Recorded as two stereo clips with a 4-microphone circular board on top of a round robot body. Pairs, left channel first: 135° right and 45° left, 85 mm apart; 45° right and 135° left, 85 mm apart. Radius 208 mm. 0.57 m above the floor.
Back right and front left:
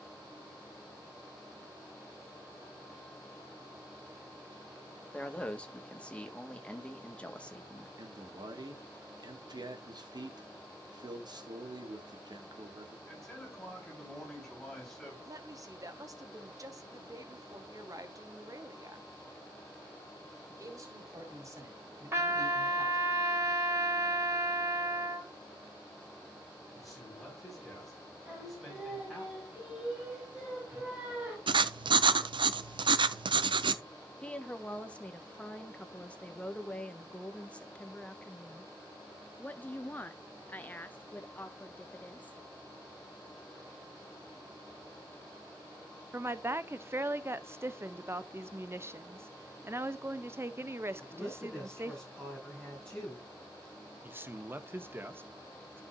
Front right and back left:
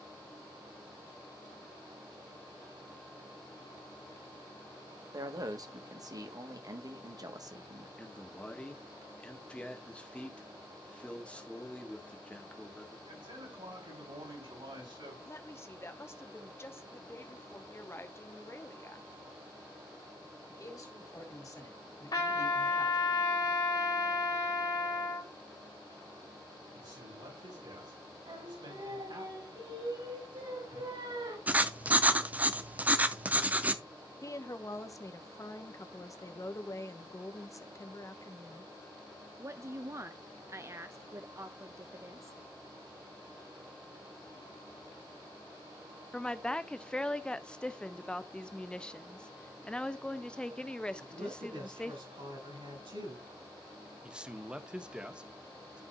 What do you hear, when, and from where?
5.1 s a man speaking: 155° left, 1.7 m
8.0 s a man speaking: 30° left, 2 m
13.1 s a man speaking: 140° left, 4.5 m
15.2 s a woman speaking: 10° left, 1.5 m
20.5 s a man speaking: straight ahead, 4 m
22.1 s a trumpet: 10° right, 3 m
26.7 s a man speaking: 140° left, 4.5 m
28.2 s singing: 120° left, 3.5 m
31.5 s writing: 65° left, 0.5 m
34.2 s a woman speaking: 65° right, 1.4 m
39.4 s a woman speaking: 165° left, 0.8 m
46.1 s a woman speaking: 25° left, 0.9 m
51.0 s a man speaking: 145° left, 8.5 m
54.0 s a man speaking: 70° left, 1.0 m